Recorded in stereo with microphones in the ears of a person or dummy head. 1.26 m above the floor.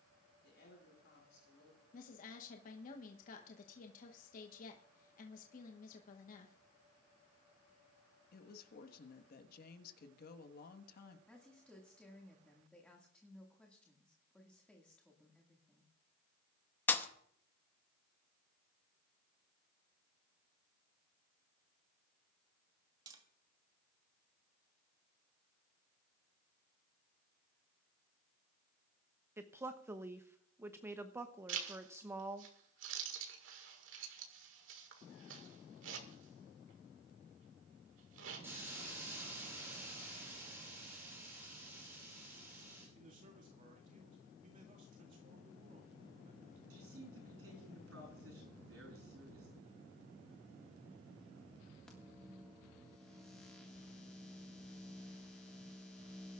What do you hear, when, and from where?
0.4 s a woman speaking: 60° left (ahead or behind), 7 m
1.9 s a woman speaking: 50° left (ahead or behind), 0.9 m
8.3 s a woman speaking: 60° left (ahead or behind), 1.4 m
11.3 s a woman speaking: centre (ahead or behind), 2 m
16.9 s a pop: 15° left (ahead or behind), 0.9 m
23.1 s tapping: 20° right (ahead or behind), 1.4 m
29.4 s a woman speaking: 20° right (ahead or behind), 0.9 m
31.5 s a zipper: 70° right (ahead or behind), 1.8 m
38.4 s a hiss: 20° right (ahead or behind), 4 m
43.0 s a man speaking: 45° right (ahead or behind), 2 m
46.7 s a man speaking: 85° right, 8.5 m
51.9 s a microwave: centre (ahead or behind), 1.8 m